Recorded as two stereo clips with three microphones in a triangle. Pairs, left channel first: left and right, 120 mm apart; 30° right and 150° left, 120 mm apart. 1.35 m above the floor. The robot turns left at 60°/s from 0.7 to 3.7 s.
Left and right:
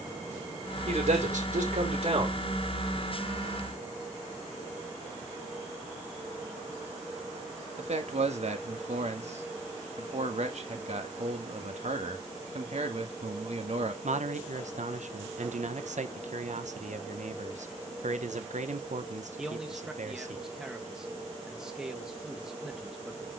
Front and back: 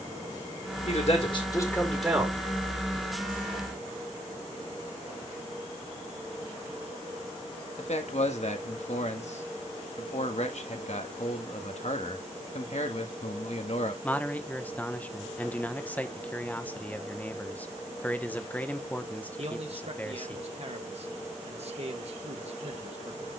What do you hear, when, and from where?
0.9 s a man speaking: 50° right, 4.5 m; by 2.4 s 145° right, 4.5 m
7.8 s a man speaking: 60° right, 1.6 m
14.0 s a man speaking: 110° right, 1.1 m
19.4 s a man speaking: 175° right, 2 m